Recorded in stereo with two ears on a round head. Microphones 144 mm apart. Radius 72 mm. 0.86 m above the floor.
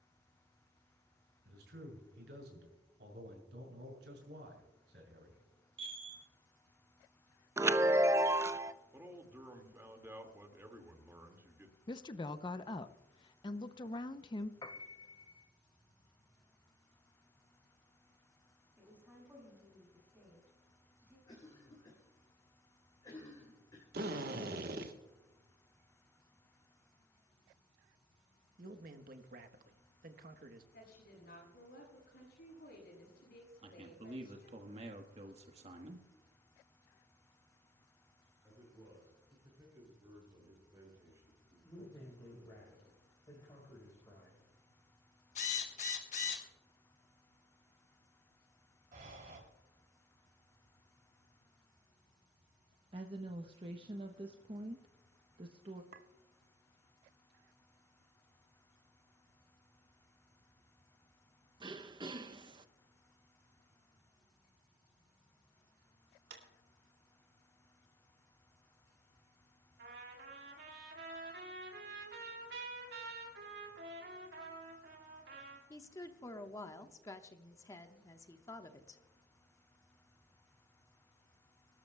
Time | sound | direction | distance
1.4 | a man speaking | 75° right (ahead or behind) | 6 m
5.8 | a chime | 35° right (ahead or behind) | 5 m
7.6 | a chime | 15° right (ahead or behind) | 0.5 m
8.9 | a man speaking | 15° right (ahead or behind) | 1.8 m
11.9 | a woman speaking | 25° left (ahead or behind) | 0.5 m
14.6 | a piano | 25° left (ahead or behind) | 0.9 m
18.8 | a woman speaking | 10° right (ahead or behind) | 7.5 m
21.3 | a cough | 25° left (ahead or behind) | 2.5 m
23.9 | a drill | 60° right (ahead or behind) | 1.3 m
28.6 | a man speaking | 55° right (ahead or behind) | 1.0 m
30.7 | a woman speaking | 60° left (ahead or behind) | 8 m
33.6 | a man speaking | 40° right (ahead or behind) | 1.2 m
38.4 | a man speaking | 20° right (ahead or behind) | 8 m
41.6 | a man speaking | 25° left (ahead or behind) | 4.5 m
45.4 | a drill | 45° left (ahead or behind) | 1.8 m
48.9 | breathing | 55° right (ahead or behind) | 3 m
52.9 | a woman speaking | 35° right (ahead or behind) | 0.8 m
55.9 | a clink | 65° right (ahead or behind) | 0.9 m
61.6 | throat clearing | 25° right (ahead or behind) | 0.6 m
66.3 | a clap | 70° right (ahead or behind) | 2.5 m
69.8 | a trumpet | 70° right (ahead or behind) | 3.5 m
75.7 | a woman speaking | 20° left (ahead or behind) | 1.0 m